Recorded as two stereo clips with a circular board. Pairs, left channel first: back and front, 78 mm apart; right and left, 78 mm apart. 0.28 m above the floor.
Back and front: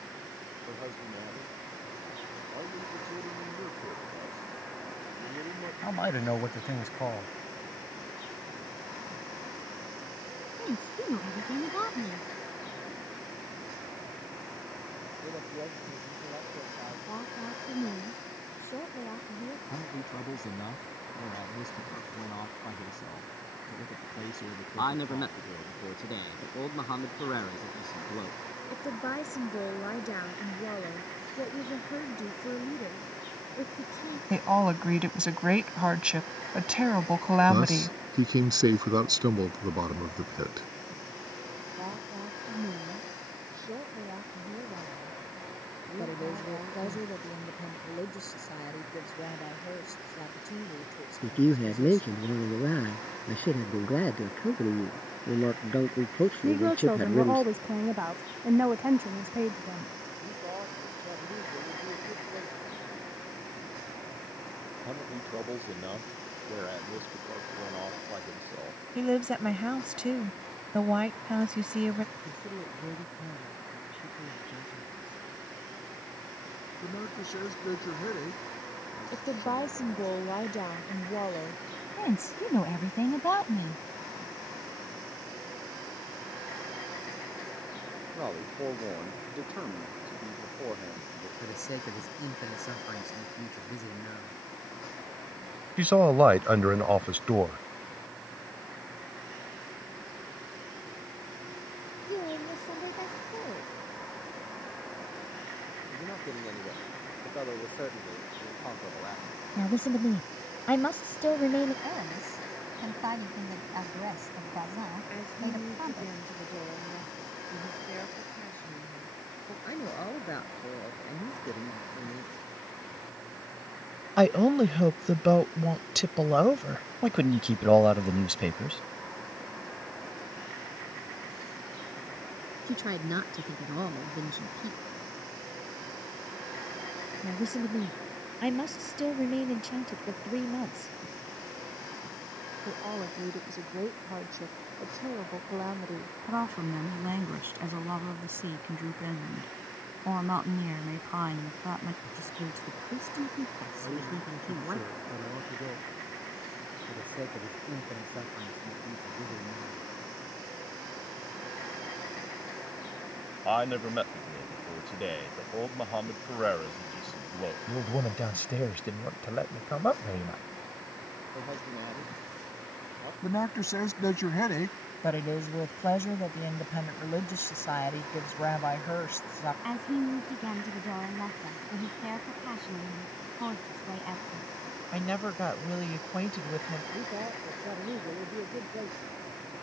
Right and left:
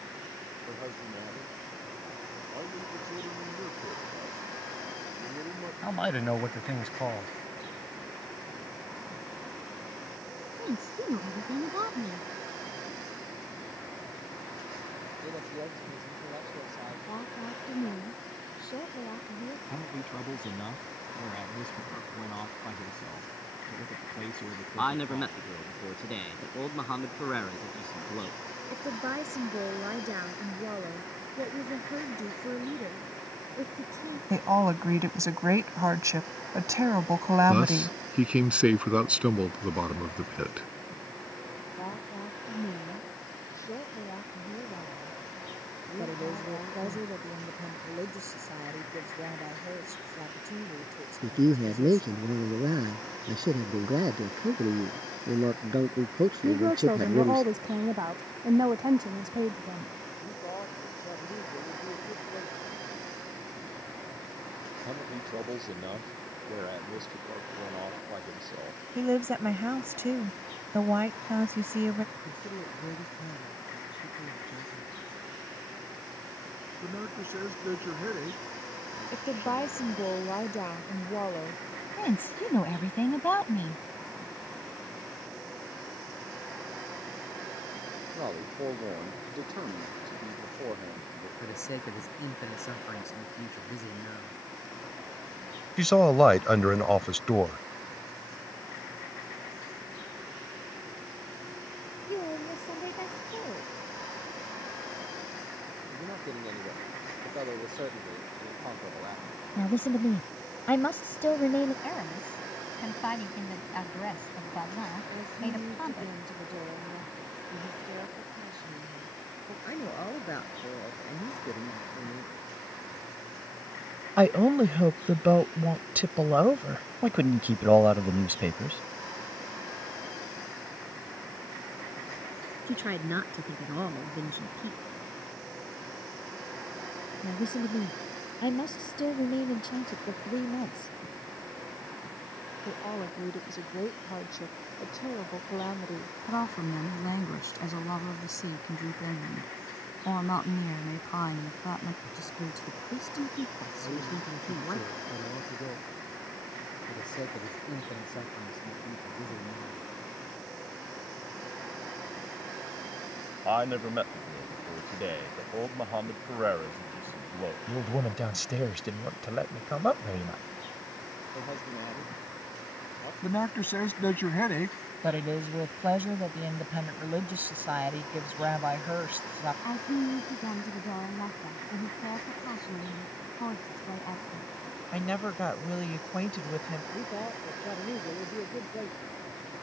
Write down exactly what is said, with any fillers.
Her husband added, "I believe it's living in your court, boss. You're getting much." How am I to know what the thing is called? Thanks, you know everything about me. Data fields of his intellectual side. That afternoon, shortly after he had... Haven't we troubles enough? Whereat Mister Burke went off by himself to look at the place where the... I never met the girl before today, but old Mohammed Ferreira is just a bloke. If the bison bull lie down and wallow, what will the herd do for a leader? If the king... They all agreed it was a great hardship, a terrible calamity. Thus, he came safe without stumble to the bottom of the pit. That afternoon, shortly after he arrived, but it is with pleasure that the Independent Religious Society gives Rabbi Hirsch this opportunity to explain. If you had mentioned when we arrived, I should have been glad to accompany you, remarked Dunk reproachfully. Negro children were always playing about, and no attention was paid to them. We thought that Chattanooga would be a good place for you. Haven't we troubles enough? Whereat Mister Burke went off by himself. He lives at my house, too. The white house you see over... Consider it very kind of people in Clinton. The doctor says that your headache... If the bison bull lie down and wallow... Prince, you know everything about me. Raleigh, forewarned, determined to be beforehand. For the sake of his infinite sufferings in the future, visit him now. She saw a light under an office door. You're in your Sunday best clothes. You're not getting anywhere. The fellow was certainly an incomparable actor. Now listen to me. I must still remain in errands. Confiding in the address of Bazin, made a promise. Again to the door and left it, in hysterical passion in him. Oh, I know all about Philip, and he's good enough for me. I only hope the boat won't tipple over. Why couldn't you keep it all out of the newspapers? She tried not to think at all of Vincent people. Now listen to me. I must still remain in transit for three months. They all agreed it was a great hardship, a terrible calamity. Cut off from them, he languished as a lover of the sea can droop inland, or a mountaineer may pine in the flat mud. Just go to the priest and confess. I was thinking too, what? Sir, that I ought to go. For the sake of his infinite sufferings in the future, visit him now. I never met the girl before today, but old Mohammed Ferreira is a decent bloke. The old woman downstairs didn't want to let me come up very much. Her husband added, "The doctor says that's your headache." But it is with pleasure that the Independent Religious Society gives Rabbi Hirsch this up. As he moved again to the door and left us, the hysterical passion in him forced its way outward. I never got really acquainted with him. We thought that Chattanooga would be a good place for you.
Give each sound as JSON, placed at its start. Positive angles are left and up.
{"t": 0.7, "sound": "a man speaking", "azimuth_deg": 45}
{"t": 5.8, "sound": "a man speaking", "azimuth_deg": -160}
{"t": 10.6, "sound": "a woman speaking", "azimuth_deg": 110}
{"t": 15.2, "sound": "a man speaking", "azimuth_deg": 55}
{"t": 17.1, "sound": "a woman speaking", "azimuth_deg": -120}
{"t": 19.7, "sound": "a man speaking", "azimuth_deg": -160}
{"t": 24.8, "sound": "a man speaking", "azimuth_deg": -160}
{"t": 28.7, "sound": "a woman speaking", "azimuth_deg": 140}
{"t": 34.3, "sound": "a woman speaking", "azimuth_deg": 75}
{"t": 37.5, "sound": "a man speaking", "azimuth_deg": 20}
{"t": 41.8, "sound": "a woman speaking", "azimuth_deg": -40}
{"t": 46.0, "sound": "a woman speaking", "azimuth_deg": 140}
{"t": 51.2, "sound": "a man speaking", "azimuth_deg": 110}
{"t": 56.4, "sound": "a woman speaking", "azimuth_deg": 65}
{"t": 60.2, "sound": "a man speaking", "azimuth_deg": -45}
{"t": 64.8, "sound": "a man speaking", "azimuth_deg": 65}
{"t": 69.0, "sound": "a woman speaking", "azimuth_deg": 65}
{"t": 72.2, "sound": "a woman speaking", "azimuth_deg": -75}
{"t": 76.8, "sound": "a man speaking", "azimuth_deg": 150}
{"t": 79.1, "sound": "a woman speaking", "azimuth_deg": -145}
{"t": 82.0, "sound": "a woman speaking", "azimuth_deg": -140}
{"t": 88.2, "sound": "a man speaking", "azimuth_deg": 75}
{"t": 91.4, "sound": "a man speaking", "azimuth_deg": -135}
{"t": 95.8, "sound": "a man speaking", "azimuth_deg": -10}
{"t": 102.1, "sound": "a woman speaking", "azimuth_deg": -140}
{"t": 105.9, "sound": "a man speaking", "azimuth_deg": 110}
{"t": 109.6, "sound": "a woman speaking", "azimuth_deg": -130}
{"t": 111.8, "sound": "a woman speaking", "azimuth_deg": -20}
{"t": 115.1, "sound": "a woman speaking", "azimuth_deg": 115}
{"t": 119.7, "sound": "a woman speaking", "azimuth_deg": -140}
{"t": 124.2, "sound": "a woman speaking", "azimuth_deg": 80}
{"t": 127.0, "sound": "a man speaking", "azimuth_deg": 65}
{"t": 132.7, "sound": "a woman speaking", "azimuth_deg": 35}
{"t": 137.2, "sound": "a woman speaking", "azimuth_deg": -85}
{"t": 142.7, "sound": "a woman speaking", "azimuth_deg": -50}
{"t": 146.2, "sound": "a woman speaking", "azimuth_deg": -55}
{"t": 152.0, "sound": "a woman speaking", "azimuth_deg": -55}
{"t": 153.8, "sound": "a man speaking", "azimuth_deg": -55}
{"t": 156.9, "sound": "a man speaking", "azimuth_deg": -70}
{"t": 163.4, "sound": "a man speaking", "azimuth_deg": 100}
{"t": 167.7, "sound": "a man speaking", "azimuth_deg": -175}
{"t": 171.3, "sound": "a man speaking", "azimuth_deg": -40}
{"t": 173.2, "sound": "a man speaking", "azimuth_deg": -145}
{"t": 175.0, "sound": "a woman speaking", "azimuth_deg": 145}
{"t": 179.6, "sound": "a woman speaking", "azimuth_deg": -85}
{"t": 184.9, "sound": "a woman speaking", "azimuth_deg": -135}
{"t": 186.9, "sound": "a man speaking", "azimuth_deg": -20}